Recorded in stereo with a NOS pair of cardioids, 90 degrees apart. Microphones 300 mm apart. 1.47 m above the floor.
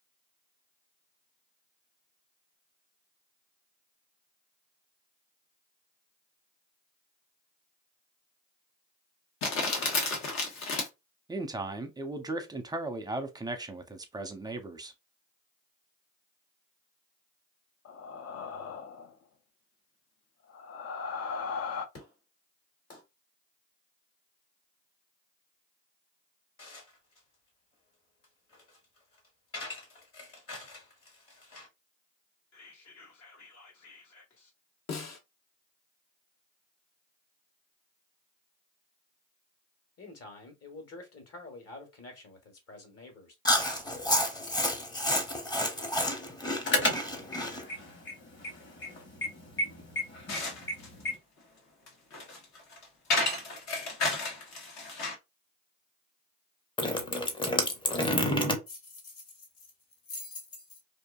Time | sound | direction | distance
9.4 | crumpling | 70° left | 1.1 m
11.3 | a man speaking | 15° right | 0.6 m
17.9 | breathing | 50° left | 0.6 m
21.9 | an explosion | 60° left | 1.7 m
26.6 | dishes clattering | 50° left | 1.7 m
32.5 | whispering | 65° left | 1.6 m
34.9 | a snare drum | 60° left | 1.1 m
40.0 | a man speaking | 55° left | 1.4 m
43.5 | chewing | 15° left | 0.8 m
46.7 | an alarm | 40° left | 1.4 m
50.3 | dishes clattering | 70° left | 1.3 m
56.8 | dripping | 15° left | 0.7 m
58.7 | keys jangling | 50° left | 1.5 m